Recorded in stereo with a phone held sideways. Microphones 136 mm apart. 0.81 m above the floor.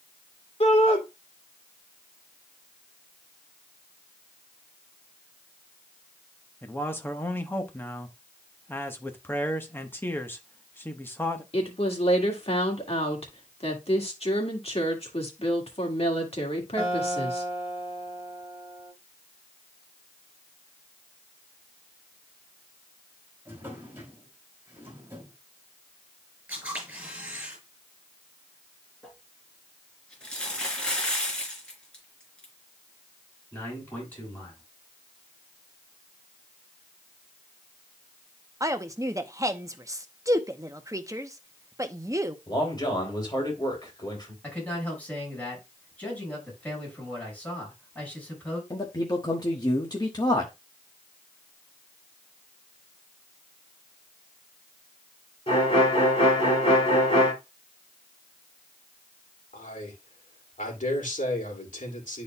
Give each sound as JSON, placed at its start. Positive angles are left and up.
{"t": 0.6, "sound": "a shout", "side_deg": 50, "distance_m": 2.0}
{"t": 6.6, "sound": "a man speaking", "side_deg": 15, "distance_m": 0.9}
{"t": 11.5, "sound": "a woman speaking", "side_deg": 50, "distance_m": 1.8}
{"t": 16.8, "sound": "a guitar", "side_deg": -10, "distance_m": 4.5}
{"t": 23.4, "sound": "a drawer", "side_deg": -15, "distance_m": 3.0}
{"t": 26.5, "sound": "a camera shutter", "side_deg": -10, "distance_m": 6.5}
{"t": 29.0, "sound": "crumpling", "side_deg": 5, "distance_m": 3.5}
{"t": 33.5, "sound": "a man speaking", "side_deg": 15, "distance_m": 6.0}
{"t": 38.6, "sound": "a woman speaking", "side_deg": -25, "distance_m": 0.8}
{"t": 42.5, "sound": "a man speaking", "side_deg": 30, "distance_m": 3.5}
{"t": 44.4, "sound": "a man speaking", "side_deg": 10, "distance_m": 5.0}
{"t": 48.7, "sound": "a man speaking", "side_deg": 30, "distance_m": 1.1}
{"t": 55.5, "sound": "a violin", "side_deg": 40, "distance_m": 3.0}
{"t": 59.5, "sound": "a man speaking", "side_deg": 70, "distance_m": 2.5}